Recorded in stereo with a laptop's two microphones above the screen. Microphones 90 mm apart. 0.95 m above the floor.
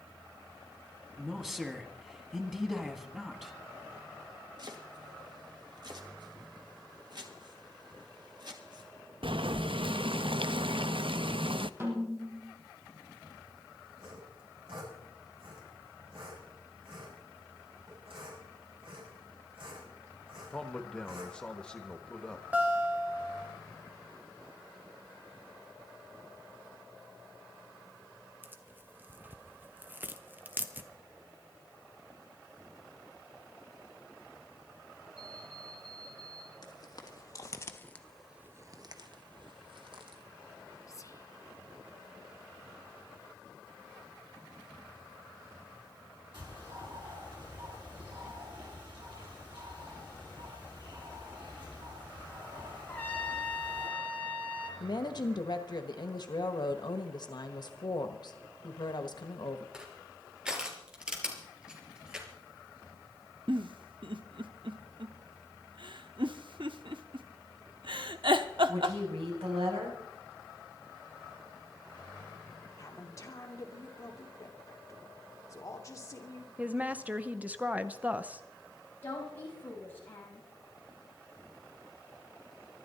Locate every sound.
1.2 s a man speaking: 5° right (ahead or behind), 1.7 m
4.6 s chopping: 55° right (ahead or behind), 1.9 m
9.2 s boiling: 70° right (ahead or behind), 0.6 m
11.8 s a snare drum: 30° right (ahead or behind), 8 m
14.0 s sawing: 85° right, 7 m
20.5 s a man speaking: 10° left (ahead or behind), 1.2 m
22.5 s a guitar: 15° right (ahead or behind), 3.5 m
28.4 s tearing paper: 20° right (ahead or behind), 1.2 m
35.2 s an alarm clock: 80° right, 9 m
36.6 s footsteps: 50° left (ahead or behind), 3 m; by 40.2 s 65° right (ahead or behind), 3 m
40.9 s whispering: 35° left (ahead or behind), 1.3 m
46.3 s a bird: 60° right (ahead or behind), 5.5 m
52.9 s a trumpet: 20° left (ahead or behind), 4 m
54.8 s a woman speaking: 50° left (ahead or behind), 1.3 m
59.7 s crushing: 10° right (ahead or behind), 4 m
63.5 s a giggle: 65° right (ahead or behind), 0.9 m
68.7 s a woman speaking: 80° right, 7 m
72.8 s a woman speaking: 35° left (ahead or behind), 3 m
76.6 s a woman speaking: 20° right (ahead or behind), 0.8 m
79.0 s a woman speaking: 25° left (ahead or behind), 5.5 m